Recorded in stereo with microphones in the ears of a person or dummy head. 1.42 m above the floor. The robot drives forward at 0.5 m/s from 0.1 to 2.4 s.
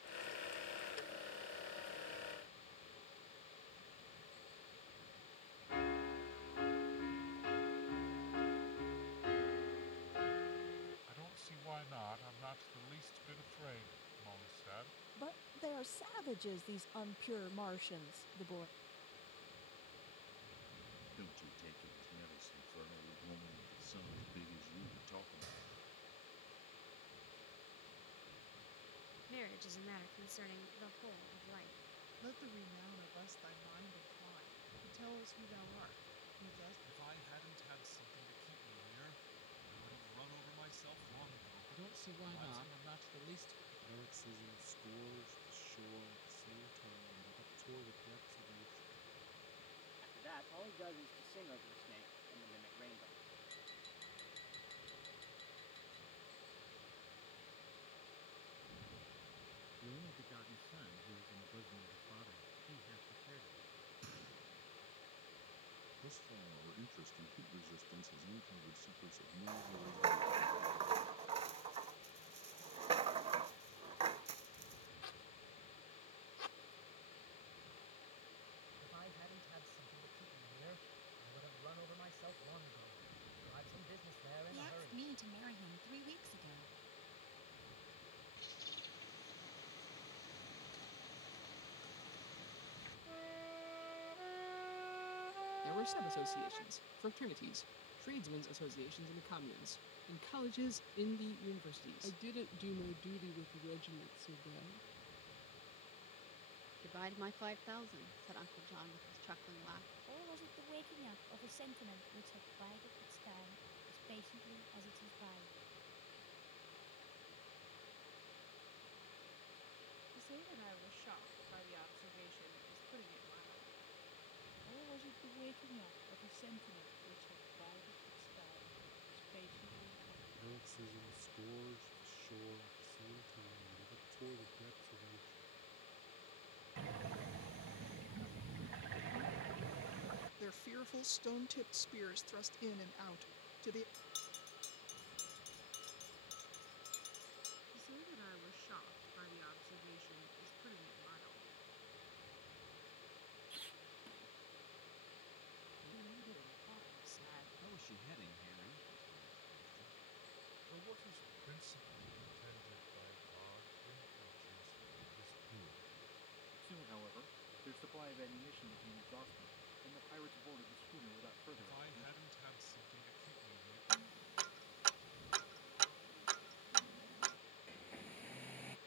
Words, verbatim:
Why not? I'm not the least bit afraid, Molly said. But they are savages, these unpure Martians, the boy. Don't you take it to notice, infernal woman, some as big as you were talking about. Marriage is a matter concerning the whole of life. Let the renown of us thy mind apply, and tell us who thou art. Who thus... If I hadn't had something to keep me here, I would have run over myself long ago. I don't see why not. I'm not the least. Paroxysm scores the shore of the same tone and up toward the depths of ocean. After that, all he does is to sing over the snake and the mimic rainbow. The only begotten son who is in the bosom of the Father, he has prepared it. Thus far, our interest in heat resistance has uncovered secrets of more than If I hadn't had something to keep me here, I would have run over myself long ago. I had some business there in a hurry. He asked me to marry him three weeks ago. There were sub-associations, fraternities, tradesmen's associations in the communes, in colleges, in the universities. I didn't do my duty with the regiment so bad. Divide my five thousand, said Uncle John with his chuckling laugh. Or was it the waking up of a sentiment which had bided its time as patiently as it is by? To say that I was shocked by the observation is putting it mildly. Or was it the waking up of a sentiment which had bided its time as patiently as... Paroxysm scourged the shore at the same time and up toward the depths of ocean. Their fearful stone-tipped spears thrust in and out to the... To say that I was shocked by the observation is putting it mildly. How was she heading, Harry? Well, what is principally intended by God in creatures is good. Soon, however, their supply of ammunition became exhausted, and the pirates boarded the schooner without further... If I hadn't had something to keep me here...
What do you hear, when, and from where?
5.7 s a piano: 60° left (ahead or behind)
11.1 s a man speaking: 5° right (ahead or behind)
15.2 s a woman speaking: 20° left (ahead or behind)
21.2 s a man speaking: 60° left (ahead or behind)
25.4 s a gunshot: 65° right (ahead or behind)
29.3 s a woman speaking: 70° left (ahead or behind)
32.2 s a woman speaking: 70° right (ahead or behind)
36.9 s a man speaking: 85° right
41.7 s a man speaking: 35° right (ahead or behind)
43.7 s a man speaking: 50° right (ahead or behind)
50.0 s a man speaking: 5° left (ahead or behind)
53.5 s tapping: 25° left (ahead or behind)
59.8 s a man speaking: 10° right (ahead or behind)
64.0 s a gunshot: 55° right (ahead or behind)
66.0 s a man speaking: 70° right (ahead or behind)
69.5 s a rattle: 35° right (ahead or behind)
75.0 s a zipper: 75° left (ahead or behind)
78.8 s a man speaking: 60° right (ahead or behind)
84.5 s a woman speaking: 85° right
88.4 s a bird: 20° left (ahead or behind)
93.1 s a flute: 10° right (ahead or behind)
95.6 s a man speaking: 70° left (ahead or behind)
102.0 s a woman speaking: 40° left (ahead or behind)
106.8 s a woman speaking: 20° right (ahead or behind)
110.1 s a woman speaking: 35° right (ahead or behind)
120.2 s a woman speaking: 50° right (ahead or behind)
124.7 s a woman speaking: 35° left (ahead or behind)
130.2 s a man speaking: 40° right (ahead or behind)
136.8 s breathing: 65° right (ahead or behind)
140.4 s a woman speaking: 70° left (ahead or behind)
143.9 s a bell: 75° left (ahead or behind)
147.7 s a woman speaking: 70° right (ahead or behind)
153.5 s a squeak: 10° right (ahead or behind)
155.8 s a woman speaking: 70° left (ahead or behind)
157.6 s a man speaking: 55° left (ahead or behind)
160.7 s a man speaking: 75° right (ahead or behind)
166.6 s a man speaking: 10° right (ahead or behind)
171.6 s a man speaking: 80° left
173.9 s ticking: 70° right (ahead or behind)
177.7 s a hair dryer: 10° left (ahead or behind)